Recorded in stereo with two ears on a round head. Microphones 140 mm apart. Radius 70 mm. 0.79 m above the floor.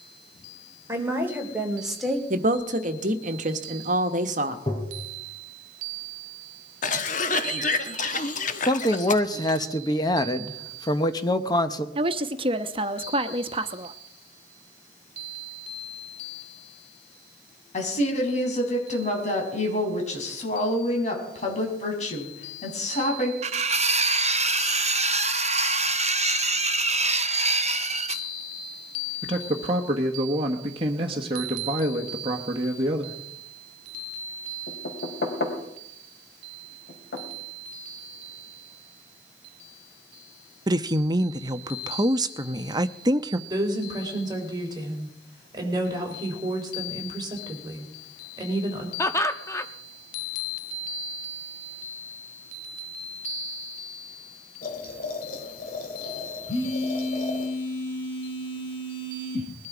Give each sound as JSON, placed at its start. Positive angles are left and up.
{"t": 0.9, "sound": "a woman speaking", "side_deg": -15, "distance_m": 3.0}
{"t": 2.3, "sound": "a woman speaking", "side_deg": -50, "distance_m": 1.3}
{"t": 4.7, "sound": "tapping", "side_deg": 35, "distance_m": 5.0}
{"t": 6.8, "sound": "a cough", "side_deg": 50, "distance_m": 1.3}
{"t": 8.7, "sound": "a man speaking", "side_deg": 25, "distance_m": 0.9}
{"t": 11.9, "sound": "a woman speaking", "side_deg": -35, "distance_m": 1.0}
{"t": 17.7, "sound": "a woman speaking", "side_deg": 45, "distance_m": 5.0}
{"t": 23.4, "sound": "cutlery clinking", "side_deg": -40, "distance_m": 0.6}
{"t": 29.2, "sound": "a man speaking", "side_deg": -30, "distance_m": 1.3}
{"t": 34.7, "sound": "knocking", "side_deg": 80, "distance_m": 4.0}
{"t": 40.7, "sound": "a woman speaking", "side_deg": -25, "distance_m": 0.7}
{"t": 43.5, "sound": "a woman speaking", "side_deg": -25, "distance_m": 4.0}
{"t": 49.0, "sound": "laughter", "side_deg": 15, "distance_m": 1.0}
{"t": 54.6, "sound": "boiling", "side_deg": 55, "distance_m": 3.0}
{"t": 56.5, "sound": "a phone buzzing", "side_deg": 55, "distance_m": 7.0}